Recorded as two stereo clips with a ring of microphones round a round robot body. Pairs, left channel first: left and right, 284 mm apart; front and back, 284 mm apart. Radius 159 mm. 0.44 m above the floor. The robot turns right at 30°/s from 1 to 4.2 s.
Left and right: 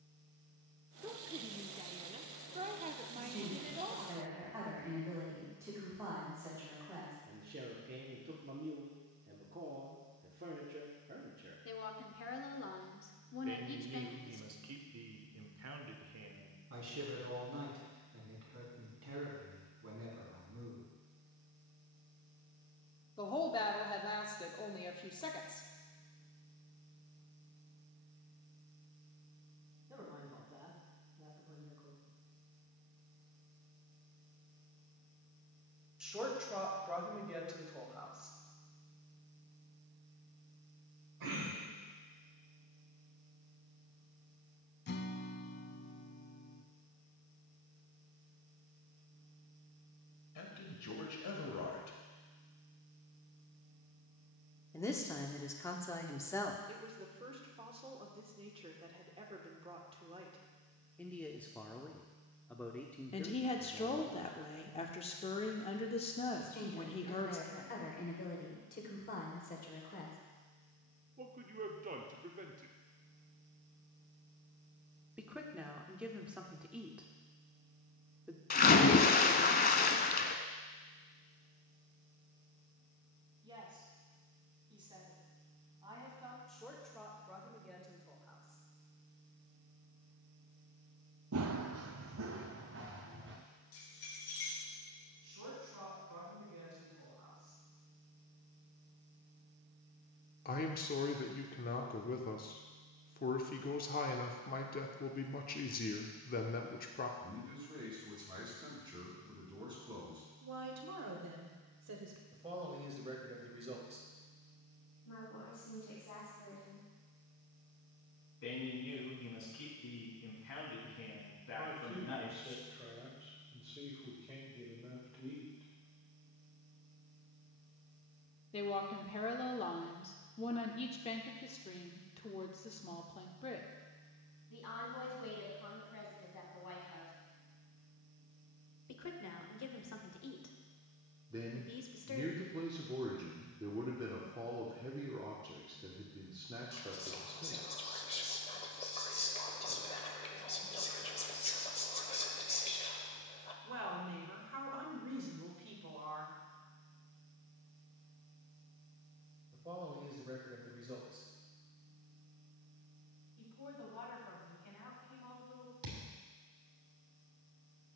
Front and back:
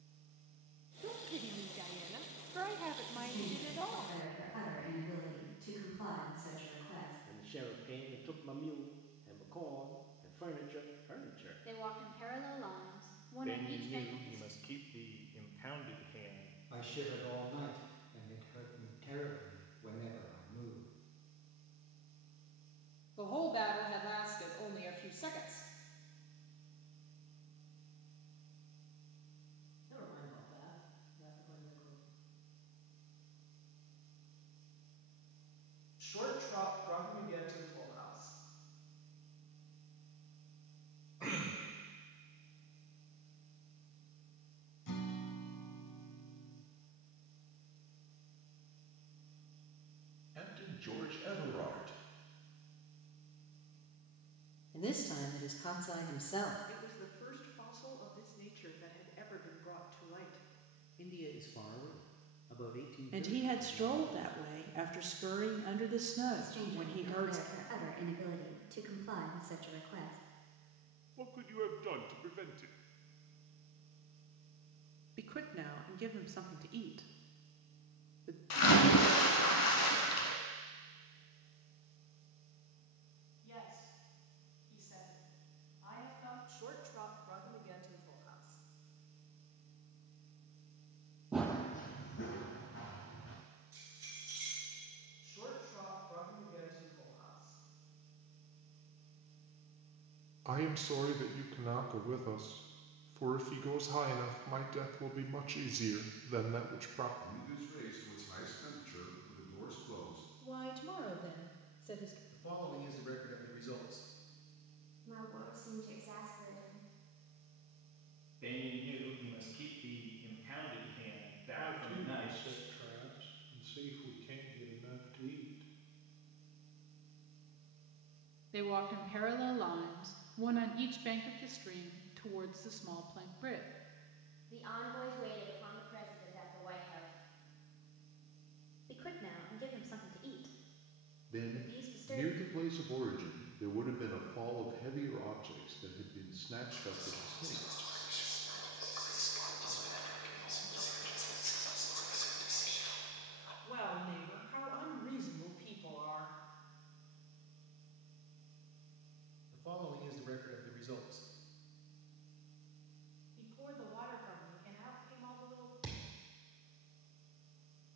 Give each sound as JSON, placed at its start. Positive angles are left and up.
{"t": 1.0, "sound": "a woman speaking", "azimuth_deg": -155, "distance_m": 0.7}
{"t": 3.1, "sound": "a woman speaking", "azimuth_deg": -40, "distance_m": 4.5}
{"t": 7.3, "sound": "a man speaking", "azimuth_deg": -85, "distance_m": 1.4}
{"t": 11.7, "sound": "a woman speaking", "azimuth_deg": 80, "distance_m": 1.2}
{"t": 13.4, "sound": "a man speaking", "azimuth_deg": -80, "distance_m": 1.2}
{"t": 16.7, "sound": "a man speaking", "azimuth_deg": -50, "distance_m": 4.0}
{"t": 23.2, "sound": "a woman speaking", "azimuth_deg": 40, "distance_m": 1.1}
{"t": 29.9, "sound": "a man speaking", "azimuth_deg": -10, "distance_m": 4.0}
{"t": 36.0, "sound": "a woman speaking", "azimuth_deg": -5, "distance_m": 3.0}
{"t": 41.2, "sound": "throat clearing", "azimuth_deg": -75, "distance_m": 4.0}
{"t": 44.9, "sound": "a guitar", "azimuth_deg": 35, "distance_m": 0.7}
{"t": 50.4, "sound": "a man speaking", "azimuth_deg": 90, "distance_m": 2.0}
{"t": 54.7, "sound": "a woman speaking", "azimuth_deg": 30, "distance_m": 1.1}
{"t": 56.7, "sound": "a woman speaking", "azimuth_deg": -30, "distance_m": 1.6}
{"t": 61.0, "sound": "a man speaking", "azimuth_deg": 10, "distance_m": 0.8}
{"t": 63.1, "sound": "a woman speaking", "azimuth_deg": 140, "distance_m": 0.8}
{"t": 66.4, "sound": "a woman speaking", "azimuth_deg": 145, "distance_m": 1.7}
{"t": 71.2, "sound": "a man speaking", "azimuth_deg": -140, "distance_m": 1.0}
{"t": 75.2, "sound": "a woman speaking", "azimuth_deg": -175, "distance_m": 0.9}
{"t": 78.5, "sound": "a splash", "azimuth_deg": 30, "distance_m": 0.8}
{"t": 83.4, "sound": "a woman speaking", "azimuth_deg": -15, "distance_m": 4.0}
{"t": 86.5, "sound": "a woman speaking", "azimuth_deg": 180, "distance_m": 1.6}
{"t": 91.3, "sound": "running footsteps", "azimuth_deg": -100, "distance_m": 0.5}
{"t": 93.7, "sound": "keys jangling", "azimuth_deg": 100, "distance_m": 4.5}
{"t": 95.2, "sound": "a woman speaking", "azimuth_deg": -80, "distance_m": 4.0}
{"t": 100.5, "sound": "a man speaking", "azimuth_deg": 125, "distance_m": 0.9}
{"t": 107.2, "sound": "a man speaking", "azimuth_deg": -15, "distance_m": 5.0}
{"t": 110.4, "sound": "a woman speaking", "azimuth_deg": -70, "distance_m": 1.7}
{"t": 112.3, "sound": "a man speaking", "azimuth_deg": -25, "distance_m": 2.5}
{"t": 115.0, "sound": "a woman speaking", "azimuth_deg": 110, "distance_m": 4.0}
{"t": 118.4, "sound": "a man speaking", "azimuth_deg": 95, "distance_m": 4.5}
{"t": 121.6, "sound": "a man speaking", "azimuth_deg": -175, "distance_m": 1.6}
{"t": 128.5, "sound": "a woman speaking", "azimuth_deg": 150, "distance_m": 0.9}
{"t": 134.5, "sound": "a woman speaking", "azimuth_deg": 85, "distance_m": 3.5}
{"t": 138.9, "sound": "a woman speaking", "azimuth_deg": 80, "distance_m": 1.4}
{"t": 141.3, "sound": "a man speaking", "azimuth_deg": -140, "distance_m": 1.3}
{"t": 146.7, "sound": "whispering", "azimuth_deg": 20, "distance_m": 1.7}
{"t": 153.6, "sound": "a woman speaking", "azimuth_deg": -55, "distance_m": 2.0}
{"t": 159.5, "sound": "a man speaking", "azimuth_deg": -165, "distance_m": 2.0}
{"t": 163.4, "sound": "a woman speaking", "azimuth_deg": 115, "distance_m": 3.5}
{"t": 165.8, "sound": "a thud", "azimuth_deg": -90, "distance_m": 2.5}